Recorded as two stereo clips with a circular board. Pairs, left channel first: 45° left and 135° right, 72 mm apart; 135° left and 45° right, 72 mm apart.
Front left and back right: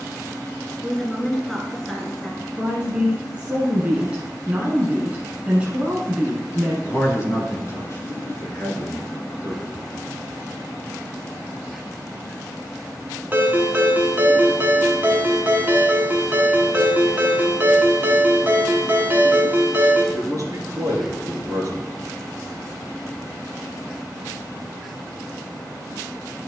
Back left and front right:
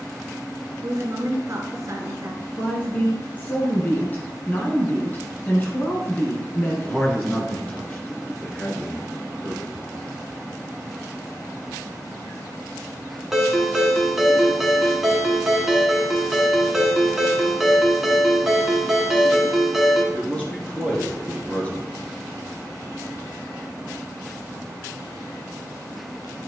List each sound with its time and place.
0.8 s a woman speaking: 40° right, 1.9 m
2.6 s a woman speaking: 170° left, 1.2 m
6.8 s a man speaking: 80° left, 2.5 m
13.3 s a ringtone: 125° right, 1.2 m
20.1 s a man speaking: 160° right, 2.5 m